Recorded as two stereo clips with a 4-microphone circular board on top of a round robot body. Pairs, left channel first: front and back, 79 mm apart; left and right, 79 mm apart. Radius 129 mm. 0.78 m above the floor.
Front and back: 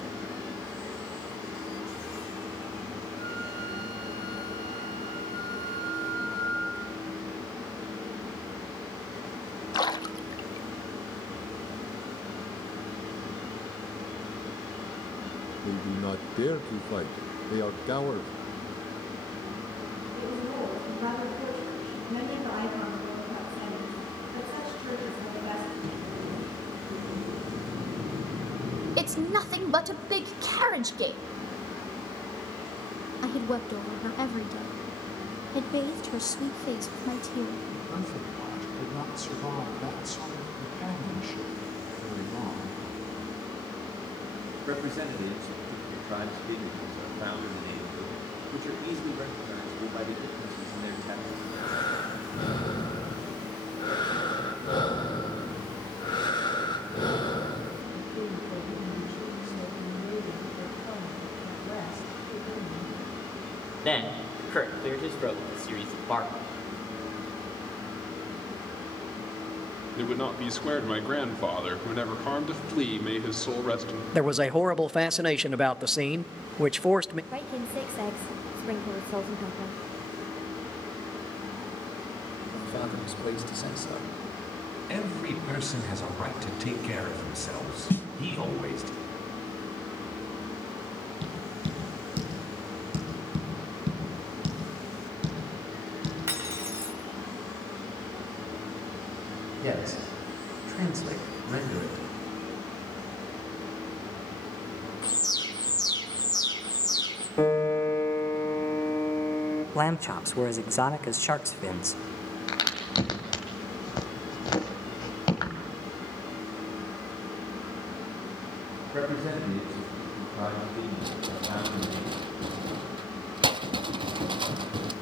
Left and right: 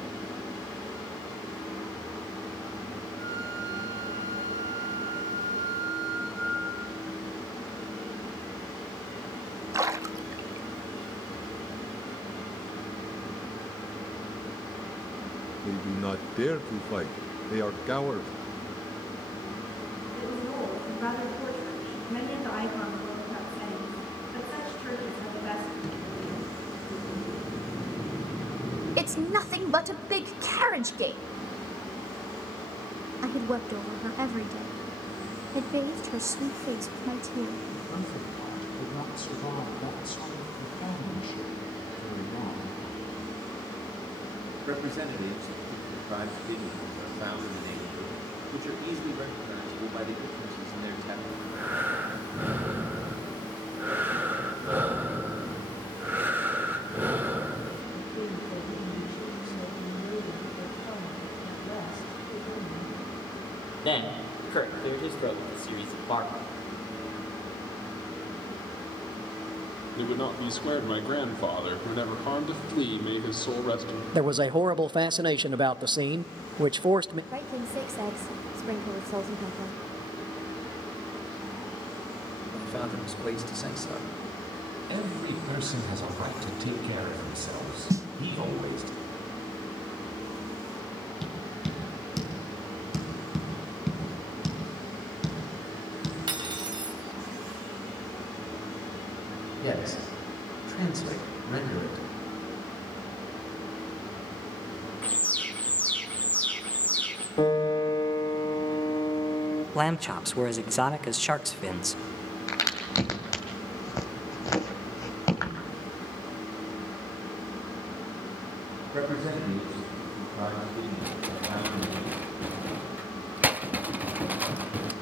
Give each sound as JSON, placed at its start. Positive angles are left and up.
{"t": 3.2, "sound": "a flute", "azimuth_deg": 35, "distance_m": 2.5}
{"t": 9.7, "sound": "a splash", "azimuth_deg": -40, "distance_m": 0.6}
{"t": 15.6, "sound": "a man speaking", "azimuth_deg": 10, "distance_m": 0.8}
{"t": 20.1, "sound": "a woman speaking", "azimuth_deg": 160, "distance_m": 8.5}
{"t": 25.8, "sound": "a sliding door", "azimuth_deg": 175, "distance_m": 4.0}
{"t": 29.0, "sound": "a woman speaking", "azimuth_deg": -145, "distance_m": 1.1}
{"t": 33.2, "sound": "a woman speaking", "azimuth_deg": -40, "distance_m": 1.0}
{"t": 37.7, "sound": "a woman speaking", "azimuth_deg": 90, "distance_m": 6.5}
{"t": 44.7, "sound": "a man speaking", "azimuth_deg": -135, "distance_m": 2.5}
{"t": 51.3, "sound": "breathing", "azimuth_deg": -25, "distance_m": 3.5}
{"t": 57.9, "sound": "a woman speaking", "azimuth_deg": 50, "distance_m": 5.5}
{"t": 63.8, "sound": "a man speaking", "azimuth_deg": 75, "distance_m": 3.0}
{"t": 70.0, "sound": "a man speaking", "azimuth_deg": 80, "distance_m": 2.5}
{"t": 74.1, "sound": "a man speaking", "azimuth_deg": -95, "distance_m": 0.7}
{"t": 77.3, "sound": "a woman speaking", "azimuth_deg": -120, "distance_m": 1.2}
{"t": 82.5, "sound": "a man speaking", "azimuth_deg": 5, "distance_m": 4.0}
{"t": 84.9, "sound": "a man speaking", "azimuth_deg": -90, "distance_m": 7.5}
{"t": 87.9, "sound": "a snare drum", "azimuth_deg": -55, "distance_m": 1.0}
{"t": 91.2, "sound": "tapping", "azimuth_deg": 175, "distance_m": 4.5}
{"t": 96.3, "sound": "cutlery clinking", "azimuth_deg": -120, "distance_m": 2.5}
{"t": 99.6, "sound": "a man speaking", "azimuth_deg": 125, "distance_m": 5.5}
{"t": 105.0, "sound": "an alarm", "azimuth_deg": 20, "distance_m": 2.0}
{"t": 107.4, "sound": "a piano", "azimuth_deg": 55, "distance_m": 1.3}
{"t": 109.8, "sound": "a man speaking", "azimuth_deg": 5, "distance_m": 1.1}
{"t": 112.5, "sound": "a crack", "azimuth_deg": 40, "distance_m": 2.5}
{"t": 118.9, "sound": "a man speaking", "azimuth_deg": -130, "distance_m": 6.0}
{"t": 121.0, "sound": "a rattle", "azimuth_deg": -160, "distance_m": 0.7}